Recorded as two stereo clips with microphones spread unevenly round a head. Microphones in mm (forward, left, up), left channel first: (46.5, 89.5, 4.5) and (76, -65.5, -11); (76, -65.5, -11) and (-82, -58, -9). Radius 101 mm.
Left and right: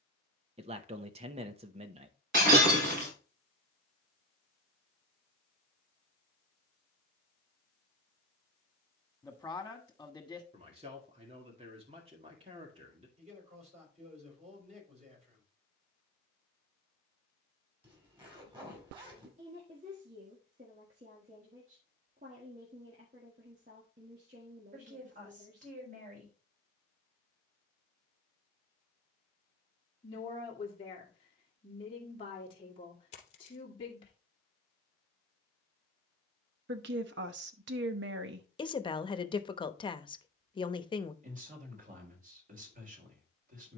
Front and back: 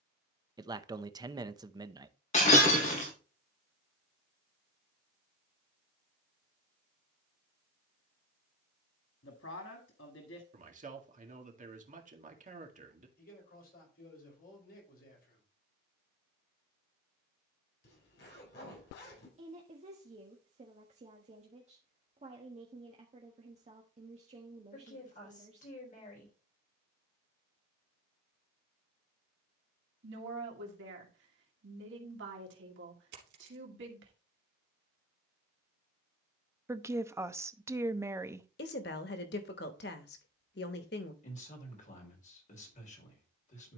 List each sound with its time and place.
0.6 s a man speaking: 120° right, 0.7 m
2.3 s breaking glass: 50° right, 4.5 m
9.2 s a man speaking: 25° left, 1.3 m
10.5 s a man speaking: 140° right, 1.9 m
13.2 s a man speaking: 30° right, 4.5 m
17.8 s a zipper: 20° right, 5.5 m
19.4 s a woman speaking: 135° right, 1.4 m
24.7 s a woman speaking: 40° right, 4.5 m
30.0 s a woman speaking: 170° left, 2.5 m
33.1 s a dropped coin: 155° left, 2.5 m
36.7 s a woman speaking: 110° right, 0.8 m
38.6 s a woman speaking: 40° left, 0.9 m
41.2 s a man speaking: 45° right, 4.5 m